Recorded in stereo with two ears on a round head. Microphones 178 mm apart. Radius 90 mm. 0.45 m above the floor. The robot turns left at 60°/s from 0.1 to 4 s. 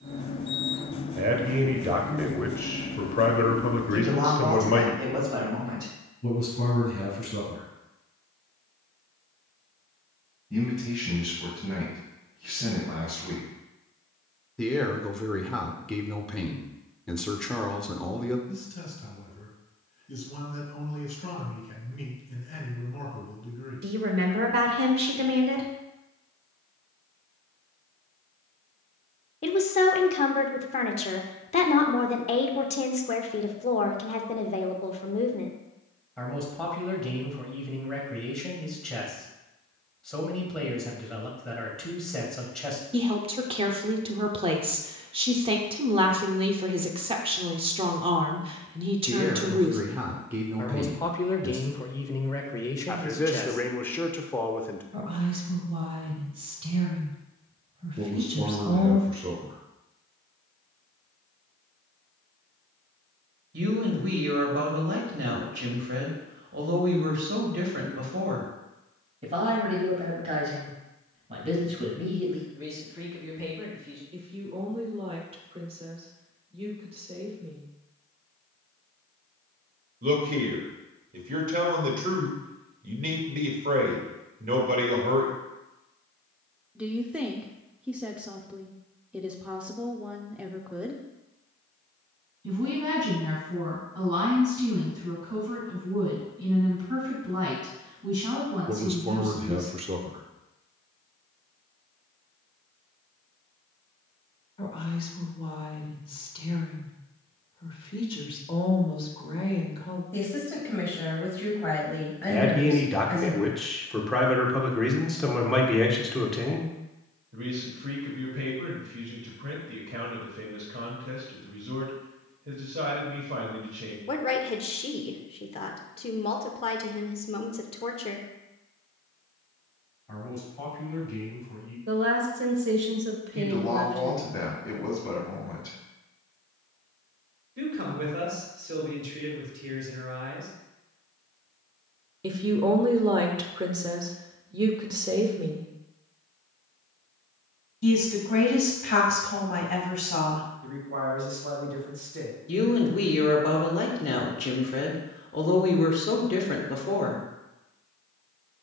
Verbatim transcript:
Add any document which, for private or public You can reasons, log all someone to that. might. It was about a moment. What will Spark already have for supper? The invitation is for tonight. You sent it last week. The air, though very hot, gave no pain, and Sir Charles and all the other. This test, however, is one that only astronomy can meet in any remarkable degree. Do you remember about him? She demanded. It was so encumbered with furniture that not more than eight or ten square feet of floor can have been available for movement. Our most popular game for evening recreation is chess. So many players have developed that our two sets of chess. He helped her carefully to her place. She thanked him laughingly for his exceptionally strong arm, and he The air, turned to though Ruth. very hot, gave no Our most pain. popular And game for evening recreation After is this, chess. the rain was sure to fall within. Her eyes were wide and staring, her What will features Spark already all. have for supper? You and we are about alike now, Jimfred, although we were so different before. If I were to give up advertising, my business would immediately. Recent freak of your paper and fusion. If you only liked, Princess, you could save me. Look here. If you're telling the truth, you needn't be afraid. Nobody'll hurt you. Do you think, he said softly, it is possible one ever could? If we imagine, therefore, a lion stealing through a covert of wood in an imperfect light, we shall at once What will see the use Spark of have his. For supper? Her eyes were wide and staring, her features almost gray in color. The assistant commissioner withdrew quietly. Add any document which, for private or public reasons, someone might be anxious to obtain. The recent freak of your paper in refusing to print the account of the famous contest at the resort has decided me finally to change. What right had she, she thought, to multiply to him his moments of torture? Our most popular game for each. The last sensations of pain. You belong all to them. It was but a moment. Do come with us, Sylvie entreated with tears in her eyes. If you only liked, Princess, you could save me. He is the greatest coxcomb I ever saw. He requires a slightly different stick. You and we are about alike now, Jimfred, although we were so different before.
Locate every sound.
1.2 s a man speaking: 110° right, 1.5 m; by 4.9 s 80° left, 1.5 m
3.9 s a woman speaking: 15° right (ahead or behind), 2.5 m; by 5.9 s 20° right (ahead or behind), 2.5 m
6.2 s a man speaking: 35° left (ahead or behind), 3.5 m
10.5 s a man speaking: centre (ahead or behind), 3 m
14.6 s a man speaking: 5° left (ahead or behind), 0.9 m
18.5 s a man speaking: 35° left (ahead or behind), 3 m
23.8 s a woman speaking: 50° right (ahead or behind), 1.6 m
29.4 s a woman speaking: 35° left (ahead or behind), 1.0 m
36.2 s a man speaking: 5° left (ahead or behind), 2 m
42.9 s a woman speaking: 25° right (ahead or behind), 0.9 m
49.1 s a man speaking: 10° right (ahead or behind), 1.0 m
50.6 s a man speaking: 15° left (ahead or behind), 1.1 m
52.9 s a man speaking: 10° left (ahead or behind), 0.8 m
54.9 s a woman speaking: 30° right (ahead or behind), 1.8 m
58.0 s a man speaking: 25° right (ahead or behind), 1.4 m
63.5 s a woman speaking: 60° right (ahead or behind), 2.5 m
69.2 s a man speaking: 30° right (ahead or behind), 2 m
72.5 s a man speaking: 15° right (ahead or behind), 3 m
74.1 s a woman speaking: 30° right (ahead or behind), 1.5 m
80.0 s a man speaking: 45° right (ahead or behind), 1.8 m
86.8 s a woman speaking: 5° right (ahead or behind), 0.7 m
92.4 s a woman speaking: 20° right (ahead or behind), 4 m
98.7 s a man speaking: 30° right (ahead or behind), 0.9 m
104.6 s a woman speaking: 25° left (ahead or behind), 1.5 m
110.1 s a woman speaking: 10° left (ahead or behind), 3 m
112.3 s a man speaking: centre (ahead or behind), 1.2 m
117.3 s a man speaking: 55° right (ahead or behind), 1.7 m
124.1 s a woman speaking: 30° left (ahead or behind), 1.0 m
130.1 s a man speaking: 15° left (ahead or behind), 3.5 m
131.9 s a woman speaking: 60° right (ahead or behind), 1.6 m
133.3 s a woman speaking: 20° left (ahead or behind), 3 m
137.6 s a man speaking: 55° right (ahead or behind), 2.5 m
142.2 s a woman speaking: 20° right (ahead or behind), 0.9 m
147.8 s a woman speaking: 40° left (ahead or behind), 2.5 m
150.6 s a man speaking: 60° right (ahead or behind), 2 m
152.5 s a woman speaking: 40° left (ahead or behind), 1.3 m